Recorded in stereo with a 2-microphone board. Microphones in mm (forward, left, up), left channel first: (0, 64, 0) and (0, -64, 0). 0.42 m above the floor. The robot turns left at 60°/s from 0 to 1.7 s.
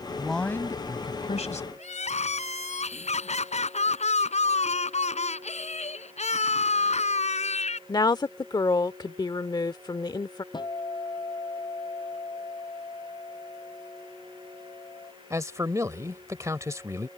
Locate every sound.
0.2 s a man speaking: 175° right; by 1.7 s 95° left
1.8 s crying: 65° left (ahead or behind)
7.9 s a woman speaking: 35° left (ahead or behind)
10.5 s a guitar: 35° left (ahead or behind)
15.3 s a man speaking: 25° right (ahead or behind)